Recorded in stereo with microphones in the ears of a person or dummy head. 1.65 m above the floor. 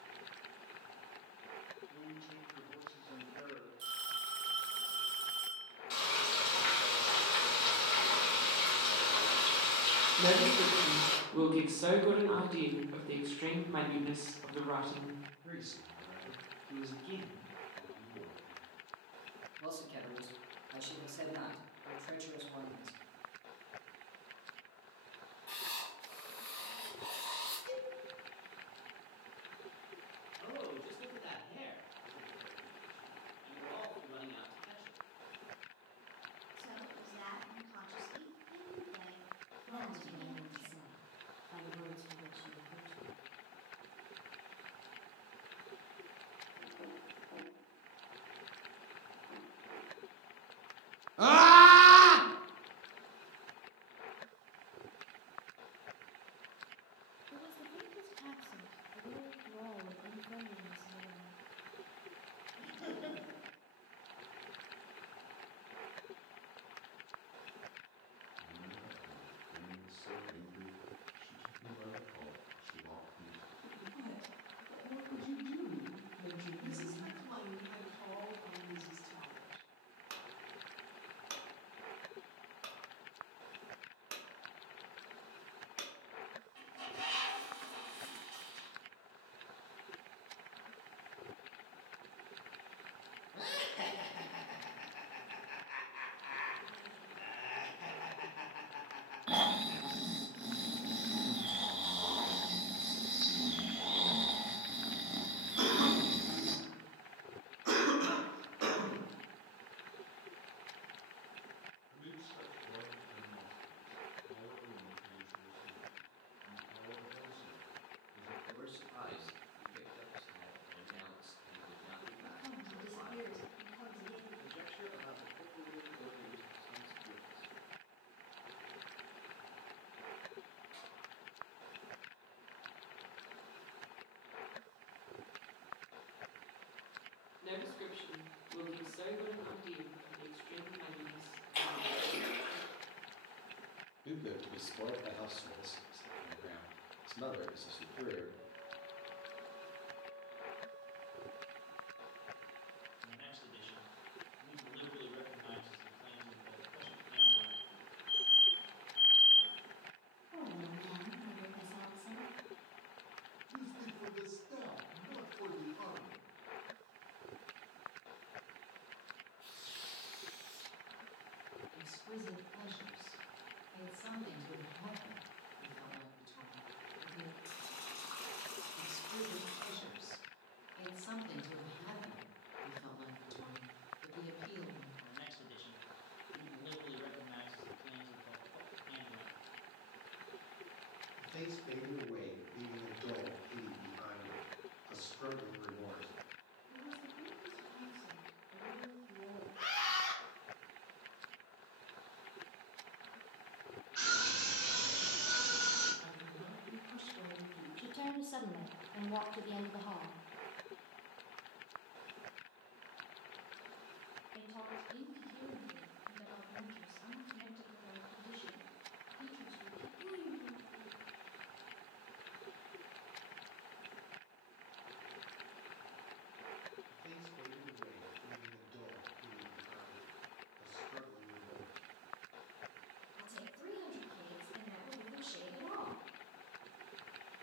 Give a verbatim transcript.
No description will give so good an idea of the extreme minuteness of the writing. Recently, he was again at New York. Well said, Cadmus. I should have said that, or treacherous ones. Oh, just look at that hair. And we're all running out to catch it. So, is that unconsciously? That was the name of the cell, by the words to which you refer to. Ah! There was the faintest accent, a little drawl of unfriendliness in the No description will give so good an idea of the extreme minuteness. Ugo to be spoiled by house souls on the ground. His mother is a superior. In the next edition, he deliberately recognizes the claims of the present family. Oh, no, no, no, Miss Allison. This is for the staff, not for the army. Exquisite pleasures. Yet some things would have happened, we felt like between. Exquisite pleasures. Yet some things would have happened, we felt like between. But the appeal. In the next edition, we deliberately recognizes the claims of the public handwriting. The face faded away, leaving a dull pity behind it, a struggling remorse. It was the greatest concept, a little more. She turned suddenly and walked to the end of the hall. They talked incoherently about Winter's unconnected with our condition. Creatures were peculiarly. Things faded away, leaving a dull pity behind it, a struggling revolt. I'll take three hundred cakes, and that will be the shade and all.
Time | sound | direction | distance
1.9 | a man speaking | 15° left (ahead or behind) | 0.9 m
3.8 | a phone ringing | 25° right (ahead or behind) | 0.7 m
5.9 | frying | 55° left (ahead or behind) | 1.5 m
10.2 | a woman speaking | 25° right (ahead or behind) | 0.6 m
15.4 | a man speaking | 15° right (ahead or behind) | 1.0 m
19.6 | a man speaking | 65° right (ahead or behind) | 1.1 m
25.5 | writing | 20° left (ahead or behind) | 1.3 m
27.7 | a cowbell | 60° right (ahead or behind) | 1.2 m
30.4 | a man speaking | 50° left (ahead or behind) | 1.8 m
36.5 | a woman speaking | 45° right (ahead or behind) | 0.9 m
39.7 | a woman speaking | 5° right (ahead or behind) | 1.0 m
46.6 | knocking | 25° left (ahead or behind) | 0.9 m
51.2 | a scream | 70° right (ahead or behind) | 0.6 m
57.3 | a woman speaking | 20° left (ahead or behind) | 0.6 m
62.6 | laughter | 5° left (ahead or behind) | 2.5 m
68.4 | a man speaking | 35° left (ahead or behind) | 1.5 m
73.6 | a woman speaking | 75° left (ahead or behind) | 0.9 m
76.6 | a woman speaking | 80° right | 1.9 m
80.1 | a clunk | 65° right (ahead or behind) | 0.6 m
86.5 | a bird | 60° right (ahead or behind) | 1.5 m
93.3 | laughter | 60° left (ahead or behind) | 1.2 m
99.3 | snoring | centre (ahead or behind) | 0.6 m
105.6 | a cough | 75° right (ahead or behind) | 1.2 m
111.9 | a man speaking | 50° left (ahead or behind) | 1.7 m
118.5 | a man speaking | 15° right (ahead or behind) | 1.0 m
122.2 | a woman speaking | 10° left (ahead or behind) | 1.4 m
124.4 | a man speaking | 50° left (ahead or behind) | 0.8 m
130.7 | a snare drum | 20° right (ahead or behind) | 1.7 m
137.4 | a woman speaking | 40° left (ahead or behind) | 1.8 m
141.5 | a splash | 45° left (ahead or behind) | 1.9 m
144.1 | a man speaking | 35° left (ahead or behind) | 1.1 m
148.4 | a flute | 5° right (ahead or behind) | 0.8 m
153.0 | a man speaking | centre (ahead or behind) | 1.0 m
156.8 | a fire alarm | 45° left (ahead or behind) | 1.5 m
160.3 | a woman speaking | 10° right (ahead or behind) | 2 m
163.5 | a man speaking | 75° right (ahead or behind) | 1.8 m
169.4 | tearing paper | 15° left (ahead or behind) | 1.5 m
171.7 | a woman speaking | 30° left (ahead or behind) | 2.5 m
177.4 | boiling | 40° left (ahead or behind) | 0.9 m
178.8 | a woman speaking | 85° left | 1.0 m
185.0 | a man speaking | 75° left (ahead or behind) | 0.6 m
191.2 | a man speaking | 90° left | 1.8 m
196.7 | a woman speaking | 40° right (ahead or behind) | 0.9 m
199.6 | a scream | 50° left (ahead or behind) | 1.0 m
203.9 | a scream | 60° right (ahead or behind) | 1.9 m
206.0 | a woman speaking | 55° right (ahead or behind) | 1.8 m
207.8 | a woman speaking | 30° left (ahead or behind) | 0.8 m
214.3 | a woman speaking | 5° left (ahead or behind) | 1.1 m
220.0 | a child speaking | 35° left (ahead or behind) | 2.5 m
226.9 | a man speaking | 30° right (ahead or behind) | 0.8 m
233.2 | a woman speaking | 50° right (ahead or behind) | 1.0 m